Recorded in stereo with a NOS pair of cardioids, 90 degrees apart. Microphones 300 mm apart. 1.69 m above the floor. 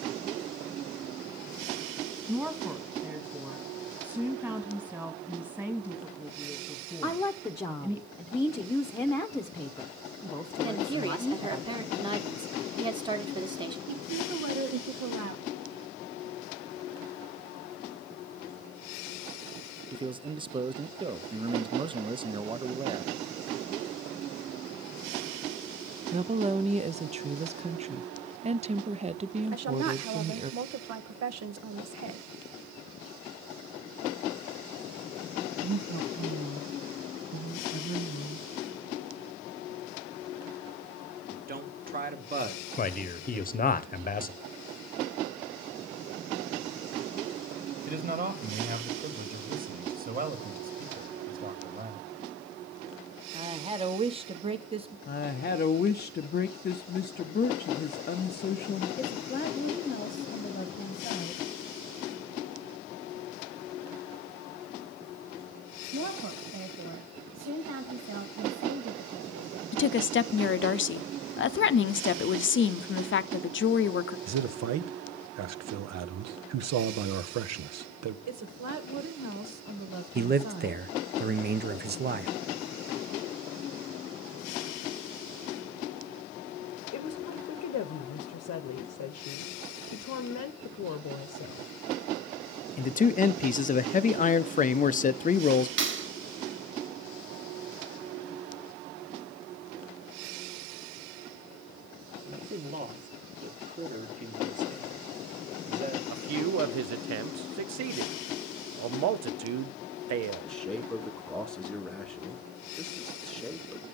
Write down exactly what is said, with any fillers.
Norfolk, therefore, soon found himself in the same difficulty as before. I like the job, and, he, and mean to use him and his paper. Both and furious at her apparent connivance, he had started for the station. Here's the letter if it's allowed. He feels indisposed and ill, and remains motionless in your watery lap. Nibelungia is a treeless country, and timber had to be imported. I shall not, however, multiply professions on this head. Don't try to budge. My dear, he is not ambassador. It is not often we have the privilege of listening to so eloquent a speaker as Doctor Lamb. I had a wish to break this. I had a wish to break this Mister Birch and his unsocial. It's a flat wooden house on the left-hand side. Norfolk, therefore, soon found himself in the same difficulty. He took a step nearer Darcy. A threatening step, it would seem, from the fact that the jewelry worker. Is it a fight? Asked Phil Adams, who saw by our freshness that it's a flat wooden house on the left. He lived side. There the remainder of his life. It was not wicked of you, Mister Sedley, said she, to torment the poor boy so. In the two end pieces of a heavy iron frame were set three rolls. Nothing lost. The critter can a few of his attempts succeeded. A multitude failed. The shape of the cross is irrational. This is the shape of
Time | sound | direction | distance
2.3 | a woman speaking | 5° right | 2.0 m
7.0 | a woman speaking | 10° left | 1.0 m
10.6 | a woman speaking | 15° right | 1.4 m
13.9 | a woman speaking | 65° right | 1.3 m
19.9 | a man speaking | 15° right | 0.6 m
26.1 | a woman speaking | 20° right | 0.5 m
29.5 | a woman speaking | 60° right | 1.0 m
35.6 | a woman speaking | 70° right | 2 m
41.3 | a man speaking | 30° right | 1.4 m
42.8 | a man speaking | 30° left | 1.0 m
47.9 | a man speaking | 30° right | 1.6 m
53.3 | a woman speaking | 20° right | 1.2 m
55.1 | a woman speaking | 35° left | 0.6 m
59.0 | a woman speaking | 30° left | 1.1 m
65.9 | a woman speaking | 65° right | 1.9 m
69.7 | a woman speaking | 40° left | 0.7 m
74.3 | a man speaking | 60° right | 0.9 m
78.3 | a woman speaking | 65° right | 1.7 m
80.2 | a man speaking | 35° right | 0.8 m
86.9 | a woman speaking | 55° left | 0.9 m
92.8 | a man speaking | 25° left | 0.5 m
95.8 | a clap | 40° right | 1.7 m
102.2 | a man speaking | 25° right | 1.4 m
106.1 | a man speaking | 70° right | 0.6 m
110.4 | a man speaking | 5° left | 1.7 m